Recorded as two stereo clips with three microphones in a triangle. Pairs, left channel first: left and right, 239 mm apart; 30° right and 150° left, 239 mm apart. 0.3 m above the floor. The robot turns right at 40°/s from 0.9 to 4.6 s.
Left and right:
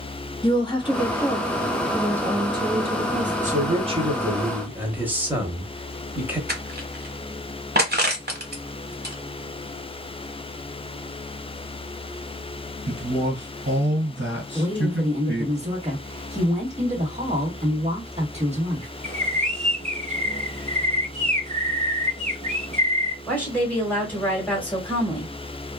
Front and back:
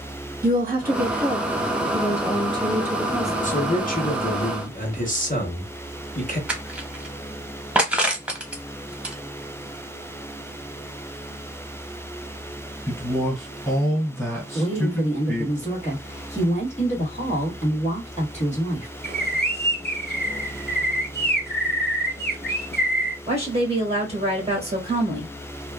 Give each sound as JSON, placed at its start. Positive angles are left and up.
{"t": 0.4, "sound": "a woman speaking", "azimuth_deg": 145, "distance_m": 1.1}
{"t": 3.4, "sound": "a man speaking", "azimuth_deg": -60, "distance_m": 1.1}
{"t": 6.5, "sound": "crushing", "azimuth_deg": -125, "distance_m": 0.9}
{"t": 12.9, "sound": "a man speaking", "azimuth_deg": -110, "distance_m": 1.8}
{"t": 14.6, "sound": "a woman speaking", "azimuth_deg": -55, "distance_m": 1.6}
{"t": 19.0, "sound": "a bird", "azimuth_deg": -45, "distance_m": 0.9}
{"t": 23.3, "sound": "a woman speaking", "azimuth_deg": 165, "distance_m": 1.3}